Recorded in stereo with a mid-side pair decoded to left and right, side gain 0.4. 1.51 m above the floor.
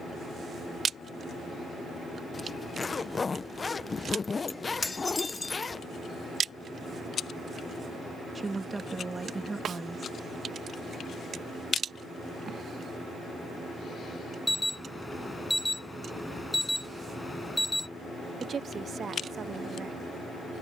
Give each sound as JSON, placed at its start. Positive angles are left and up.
{"t": 2.3, "sound": "a zipper", "azimuth_deg": 30}
{"t": 4.8, "sound": "dishes clattering", "azimuth_deg": 20}
{"t": 8.3, "sound": "a woman speaking", "azimuth_deg": -30}
{"t": 9.7, "sound": "a snare drum", "azimuth_deg": -65}
{"t": 14.5, "sound": "an alarm", "azimuth_deg": 5}
{"t": 18.4, "sound": "a woman speaking", "azimuth_deg": -55}